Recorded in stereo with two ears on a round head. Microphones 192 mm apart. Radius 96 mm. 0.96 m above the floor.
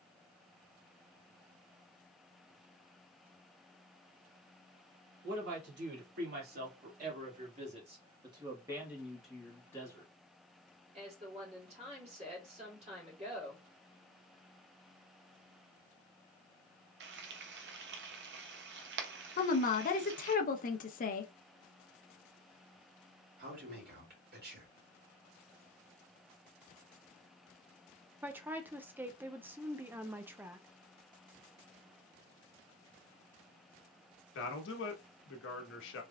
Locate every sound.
5.2 s a man speaking: 55° right (ahead or behind), 2.5 m; by 10.1 s 20° left (ahead or behind), 1.4 m
10.9 s a woman speaking: 30° right (ahead or behind), 2 m
17.0 s frying: 55° right (ahead or behind), 0.7 m
19.4 s a woman speaking: 40° left (ahead or behind), 0.7 m
23.4 s a man speaking: 45° right (ahead or behind), 2.5 m
28.2 s a woman speaking: 10° right (ahead or behind), 0.5 m
34.4 s a man speaking: 60° left (ahead or behind), 1.2 m